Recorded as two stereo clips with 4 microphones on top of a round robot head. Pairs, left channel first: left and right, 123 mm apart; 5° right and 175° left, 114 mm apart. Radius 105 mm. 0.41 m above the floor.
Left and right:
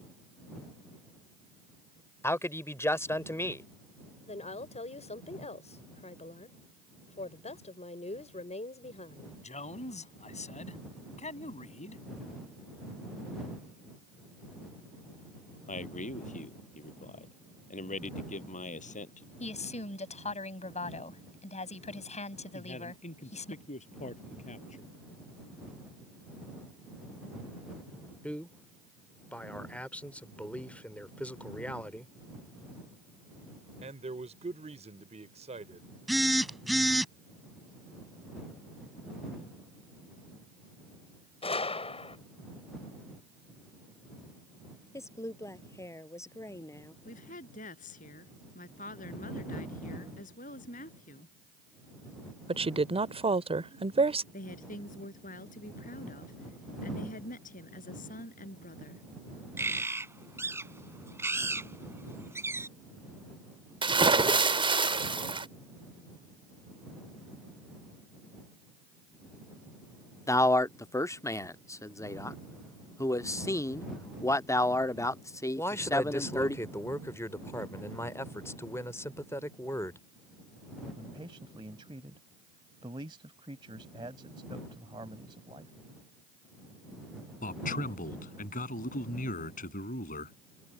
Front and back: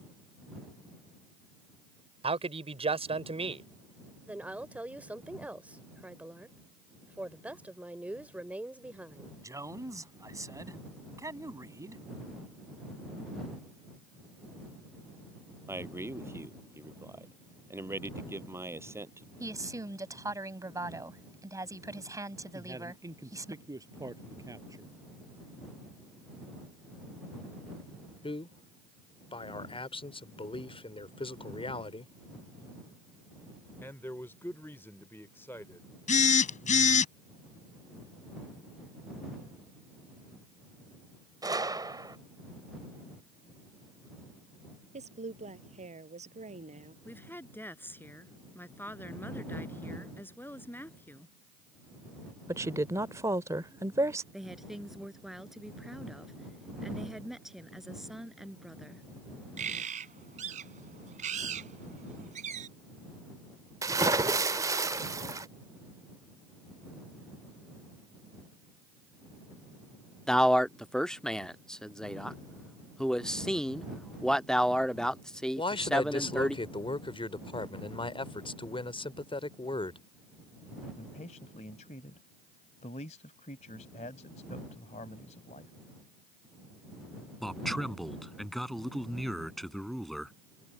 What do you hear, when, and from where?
2.2 s a man speaking: 155° left
4.3 s a woman speaking: 100° left
9.4 s a man speaking: 115° left
15.7 s a man speaking: 110° left
19.4 s a woman speaking: 115° left
22.5 s a man speaking: 115° left
28.2 s a man speaking: 10° left
33.8 s a man speaking: 75° right
36.1 s a phone buzzing: straight ahead
41.4 s a gunshot: 120° left
44.9 s a woman speaking: 155° left
47.0 s a woman speaking: 65° left
52.5 s a woman speaking: 120° right
54.3 s a woman speaking: 90° left
59.6 s a bird: 160° right
63.8 s a splash: 125° right
70.3 s a man speaking: 75° left
75.6 s a man speaking: 25° left
81.0 s a man speaking: 35° right
87.4 s a man speaking: 85° left